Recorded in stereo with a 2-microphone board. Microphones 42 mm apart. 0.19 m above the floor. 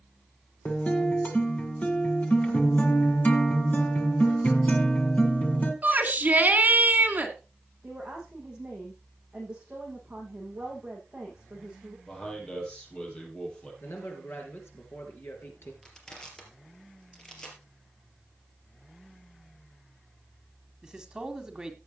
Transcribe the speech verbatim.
For shame! They were asking his name and bestowing upon him well-bred thanks for his... Behind us was a wolf-like. The number of graduates before the year eighteen... This is told as a great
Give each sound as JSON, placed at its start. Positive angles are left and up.
{"t": 0.7, "sound": "a guitar", "side_deg": 35, "distance_m": 1.7}
{"t": 5.8, "sound": "a shout", "side_deg": -45, "distance_m": 1.9}
{"t": 7.8, "sound": "a woman speaking", "side_deg": -25, "distance_m": 9.5}
{"t": 12.1, "sound": "a man speaking", "side_deg": 15, "distance_m": 6.0}
{"t": 13.8, "sound": "a man speaking", "side_deg": 65, "distance_m": 3.5}
{"t": 15.8, "sound": "crushing", "side_deg": 10, "distance_m": 3.5}
{"t": 20.8, "sound": "a man speaking", "side_deg": -15, "distance_m": 1.5}